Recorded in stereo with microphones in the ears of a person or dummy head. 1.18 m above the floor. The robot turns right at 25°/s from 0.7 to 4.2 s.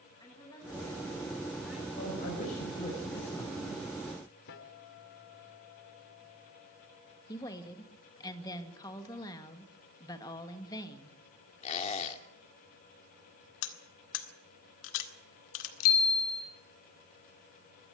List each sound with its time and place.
0.2 s a woman speaking: 20° left (ahead or behind), 9.5 m; by 1.9 s 5° right (ahead or behind), 9.5 m
2.0 s a man speaking: 125° left, 5 m; by 3.8 s 170° left, 5 m
4.5 s a guitar: 60° left (ahead or behind), 1.5 m
7.3 s a woman speaking: 20° left (ahead or behind), 1.8 m
11.6 s a squeak: 35° left (ahead or behind), 1.5 m
13.6 s cutlery clinking: 65° left (ahead or behind), 1.9 m
15.8 s a bicycle bell: 80° left, 3 m